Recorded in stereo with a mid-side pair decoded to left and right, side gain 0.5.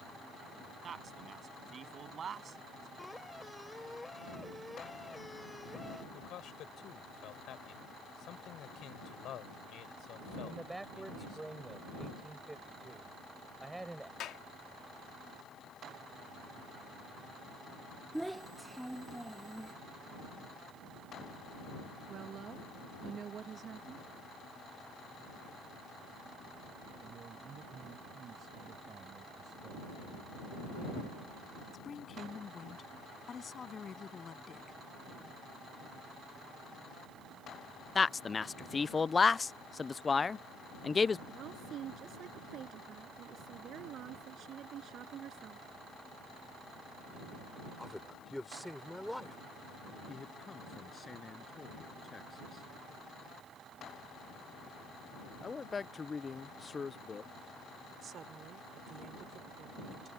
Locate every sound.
0.8 s a man speaking: 45° right
3.0 s a squeak: 15° left
6.1 s a man speaking: 65° left
10.4 s a man speaking: 10° right
14.2 s a clap: 65° left
18.1 s a child speaking: 5° right
22.1 s a woman speaking: 50° right
27.0 s a man speaking: 45° right
31.7 s a woman speaking: 40° left
38.0 s a man speaking: 30° left
41.3 s a woman speaking: 60° right
47.8 s a man speaking: 5° left
50.1 s a man speaking: 30° left
55.4 s a man speaking: 30° left
58.0 s a woman speaking: 55° right